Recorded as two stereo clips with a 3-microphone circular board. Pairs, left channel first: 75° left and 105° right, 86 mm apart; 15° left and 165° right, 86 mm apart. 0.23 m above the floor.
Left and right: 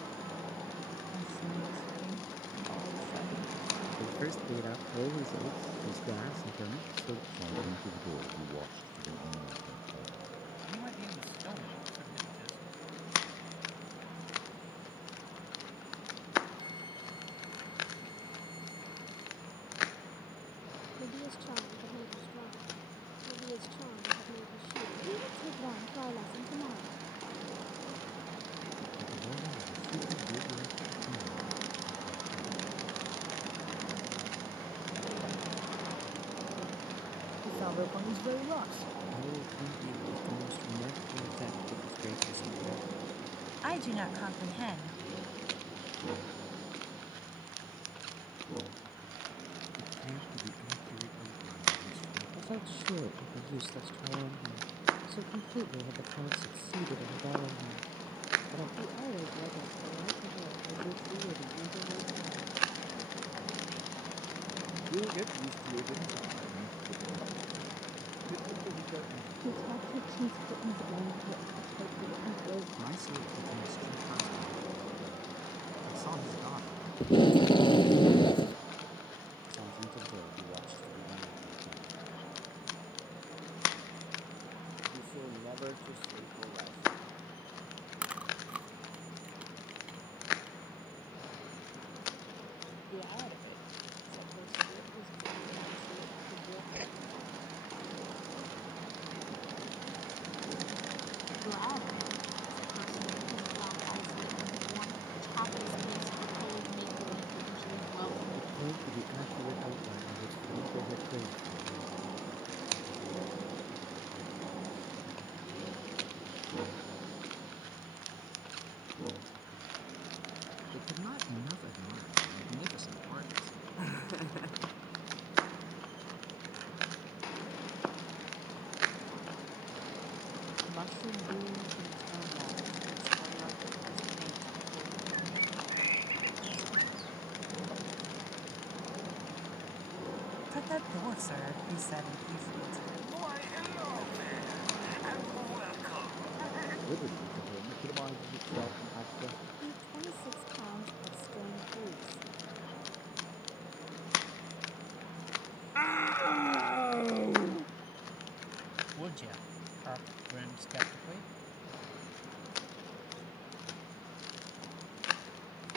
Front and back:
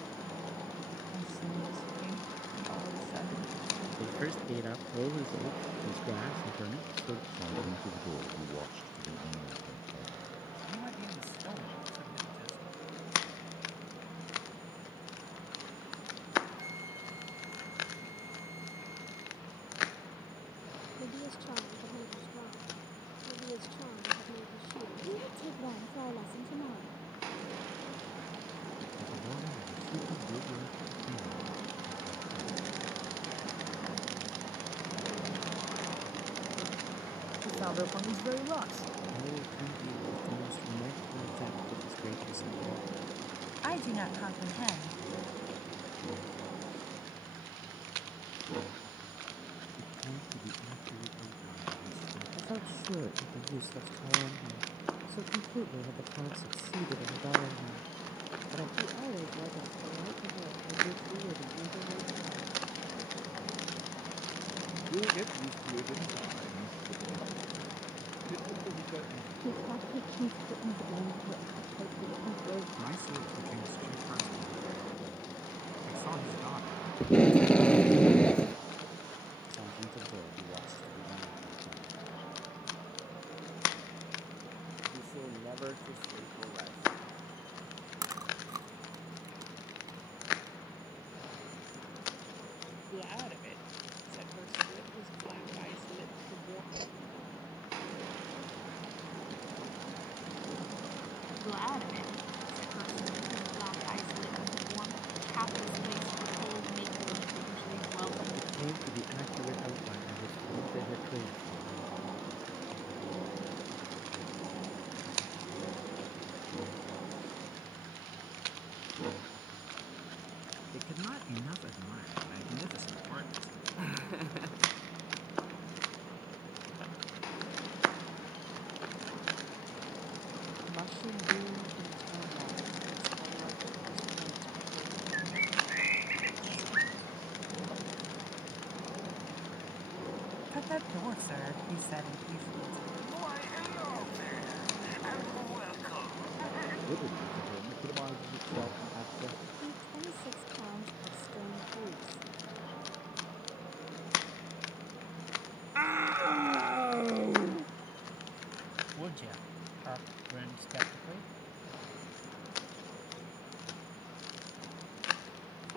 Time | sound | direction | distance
1.1 | a woman speaking | 100° left | ?
4.0 | a man speaking | 120° left | ?
7.3 | a man speaking | 85° right | ?
10.6 | a man speaking | 150° right | ?
16.6 | a flute | 115° right | ?
21.0 | a woman speaking | 50° left | ?
25.0 | a woman speaking | 5° right | ?
29.0 | a man speaking | 130° left | ?
37.5 | a man speaking | 110° right | ?
39.1 | a man speaking | 45° right | ?
43.6 | a woman speaking | 25° right | ?
49.8 | a man speaking | 15° right | ?
52.4 | a woman speaking | 110° right | ?
58.8 | a woman speaking | 130° left | ?
64.9 | a man speaking | 55° right | ?
69.4 | a woman speaking | 60° right | ?
72.8 | a man speaking | 105° right | ?
77.0 | tape being pulled | 90° left | ?
79.5 | a man speaking | 115° right | ?
84.9 | a man speaking | 115° right | ?
88.0 | chewing | 175° right | ?
92.8 | a woman speaking | 100° left | ?
96.7 | a whoosh | 175° right | ?
101.4 | a woman speaking | 80° left | ?
108.4 | a man speaking | 60° right | ?
120.7 | a man speaking | 105° right | ?
123.8 | laughter | 125° left | ?
130.6 | a woman speaking | 165° right | ?
135.1 | a bird | 100° right | ?
140.5 | a woman speaking | 110° right | ?
143.0 | laughter | 45° right | ?
146.9 | a man speaking | 140° left | ?
149.6 | a woman speaking | 135° left | ?
155.8 | a scream | 135° left | ?
159.0 | a man speaking | 160° right | ?